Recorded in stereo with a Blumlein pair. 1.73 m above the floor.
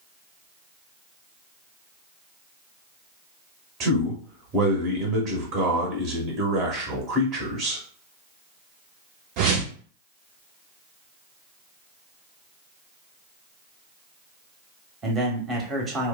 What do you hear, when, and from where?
3.8 s a man speaking: 35° right, 1.2 m
9.4 s a whoosh: 45° right, 0.9 m
15.0 s a man speaking: 20° right, 1.0 m